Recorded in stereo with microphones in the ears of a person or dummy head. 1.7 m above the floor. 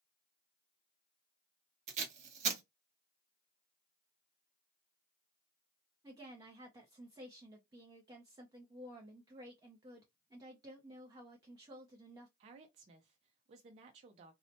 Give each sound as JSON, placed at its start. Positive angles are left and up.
{"t": 1.9, "sound": "tape being pulled", "side_deg": -40, "distance_m": 0.9}
{"t": 6.0, "sound": "a woman speaking", "side_deg": -20, "distance_m": 0.6}
{"t": 12.4, "sound": "a woman speaking", "side_deg": -30, "distance_m": 0.5}